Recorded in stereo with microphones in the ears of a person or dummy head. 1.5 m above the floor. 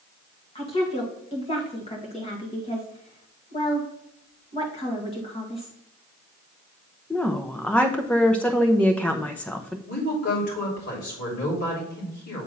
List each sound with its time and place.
0.6 s a woman speaking: 25° left (ahead or behind), 1.9 m
7.1 s a woman speaking: 10° left (ahead or behind), 0.8 m
9.9 s a woman speaking: 55° left (ahead or behind), 3 m